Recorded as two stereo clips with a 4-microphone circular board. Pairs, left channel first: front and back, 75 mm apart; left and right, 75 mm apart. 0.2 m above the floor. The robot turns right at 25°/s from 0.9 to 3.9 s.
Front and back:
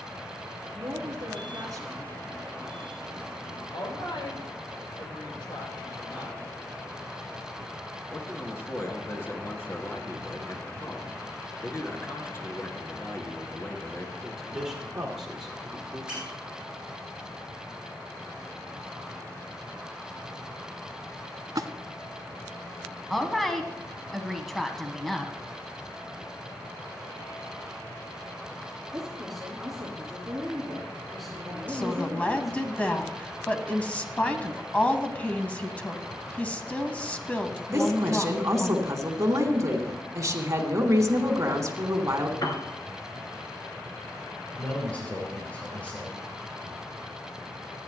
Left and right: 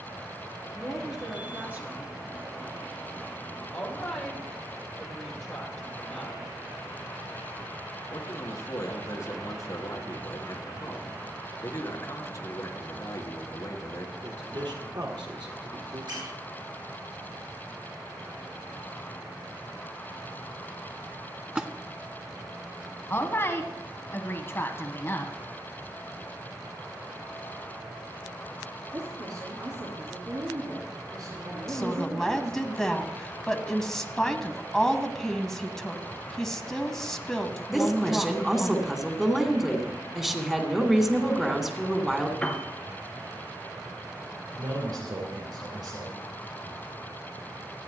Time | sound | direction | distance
0.7 | a woman speaking | 175° right | 3.5 m
3.7 | a woman speaking | 5° left | 6.5 m
8.1 | a man speaking | 50° left | 3 m
14.2 | a man speaking | 100° right | 5 m
16.1 | a squeak | 105° right | 7.5 m
21.6 | a splash | 165° right | 0.9 m
23.1 | a woman speaking | 85° left | 1.3 m
28.9 | a woman speaking | 90° right | 3 m
31.7 | a woman speaking | 20° left | 1.4 m
37.7 | a woman speaking | 175° right | 2 m
42.4 | a piano | 15° left | 2.0 m
44.6 | a man speaking | 70° right | 4.5 m